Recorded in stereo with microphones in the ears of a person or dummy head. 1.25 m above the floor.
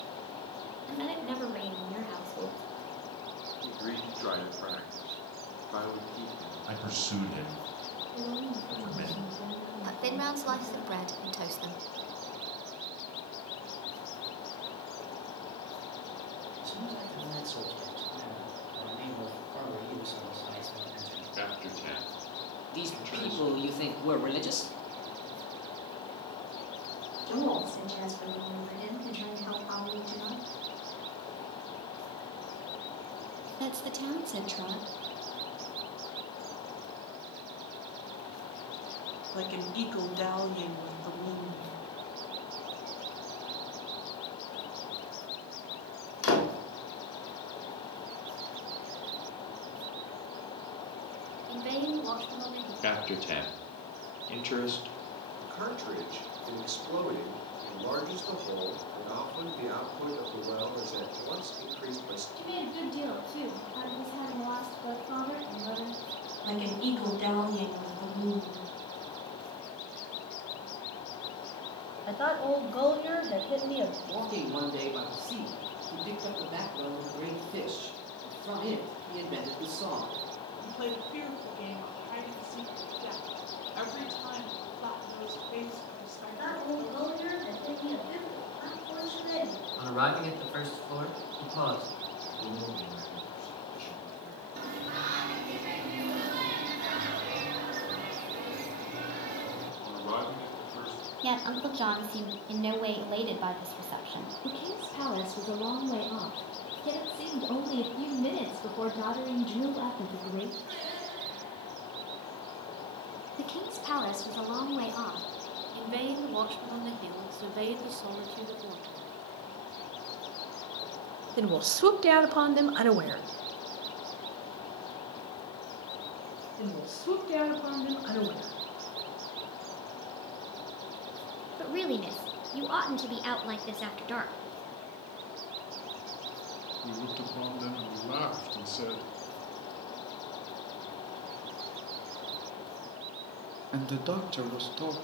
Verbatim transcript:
Let it never rain in your household. He agreed to try to practice. If I would keep him. I pursued him. Forbidden. Cut thin round slices of bread and toast them. Seems like the night sort of time, or a name of further use on the size of the After ten. These people you think were religious? Joel suggests for being Britain and trying to help Ollie to up. That's the town, said Trot. Like an eagle dallying with the wind. Invading Washington. Chapter ten. Interest. A cartridge, in exploding, enlarges the hole, and often the output of the well is at once increased by... He made a good deal, too, out of his having lost both father and mother. Like an eagle dallying with the moon. I thought old Gullier had hit me a... Walking one day by the sea, he picked up the backbone of a great fish. From it, he invented the song. He played a fearful game of hide and seek with death. Every time the flat-nosed face of his... I thought old Gullier had hit me a bit. Unfortunate. On arriving at the first floor, he paused. Yet Uncle John seemed in no way elated by this reception. The king's palace was a long way off, yet it seemed only a few minutes before Doddering drew up at the great... The king's palace was a long way off. In vain the watchman on the hill surveyed the solitude of water. Then we'll swoop down upon them unaware. Then we'll swoop down upon them unaware. But really, miss, you oughtn't to be out like this after dark. We looked upon them and we laughed and said... And the doctor was talking.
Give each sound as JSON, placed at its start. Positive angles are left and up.
{"t": 0.9, "sound": "a woman speaking", "side_deg": 0, "distance_m": 2.5}
{"t": 3.6, "sound": "a man speaking", "side_deg": 75, "distance_m": 1.1}
{"t": 6.7, "sound": "a man speaking", "side_deg": -70, "distance_m": 1.1}
{"t": 8.1, "sound": "a woman speaking", "side_deg": -15, "distance_m": 3.0}
{"t": 9.8, "sound": "a woman speaking", "side_deg": -80, "distance_m": 0.7}
{"t": 16.6, "sound": "a man speaking", "side_deg": -40, "distance_m": 3.5}
{"t": 21.4, "sound": "a man speaking", "side_deg": 55, "distance_m": 2.0}
{"t": 22.7, "sound": "a man speaking", "side_deg": 80, "distance_m": 1.5}
{"t": 27.3, "sound": "a woman speaking", "side_deg": 75, "distance_m": 4.0}
{"t": 33.6, "sound": "a woman speaking", "side_deg": -20, "distance_m": 0.8}
{"t": 39.3, "sound": "a woman speaking", "side_deg": 80, "distance_m": 1.3}
{"t": 46.2, "sound": "a door slam", "side_deg": 75, "distance_m": 1.4}
{"t": 51.5, "sound": "a woman speaking", "side_deg": -60, "distance_m": 1.0}
{"t": 52.8, "sound": "a man speaking", "side_deg": 45, "distance_m": 1.1}
{"t": 55.4, "sound": "a man speaking", "side_deg": -50, "distance_m": 1.6}
{"t": 62.4, "sound": "a woman speaking", "side_deg": 25, "distance_m": 2.0}
{"t": 66.4, "sound": "a woman speaking", "side_deg": 65, "distance_m": 3.5}
{"t": 72.1, "sound": "a woman speaking", "side_deg": 25, "distance_m": 0.9}
{"t": 74.1, "sound": "a man speaking", "side_deg": -25, "distance_m": 1.8}
{"t": 80.6, "sound": "a woman speaking", "side_deg": 75, "distance_m": 1.8}
{"t": 86.3, "sound": "a woman speaking", "side_deg": 85, "distance_m": 5.0}
{"t": 89.8, "sound": "a man speaking", "side_deg": 80, "distance_m": 3.0}
{"t": 92.3, "sound": "a man speaking", "side_deg": 55, "distance_m": 4.0}
{"t": 94.6, "sound": "singing", "side_deg": -45, "distance_m": 0.7}
{"t": 99.8, "sound": "a man speaking", "side_deg": 50, "distance_m": 1.8}
{"t": 101.2, "sound": "a woman speaking", "side_deg": -25, "distance_m": 0.6}
{"t": 104.4, "sound": "a woman speaking", "side_deg": 30, "distance_m": 1.0}
{"t": 110.7, "sound": "singing", "side_deg": -30, "distance_m": 5.0}
{"t": 113.4, "sound": "a woman speaking", "side_deg": 75, "distance_m": 1.0}
{"t": 115.7, "sound": "a woman speaking", "side_deg": -60, "distance_m": 0.8}
{"t": 121.4, "sound": "a woman speaking", "side_deg": -75, "distance_m": 0.5}
{"t": 126.6, "sound": "a woman speaking", "side_deg": 65, "distance_m": 0.9}
{"t": 131.6, "sound": "a woman speaking", "side_deg": 0, "distance_m": 0.6}
{"t": 136.8, "sound": "a man speaking", "side_deg": 50, "distance_m": 1.5}
{"t": 143.7, "sound": "a man speaking", "side_deg": -25, "distance_m": 0.8}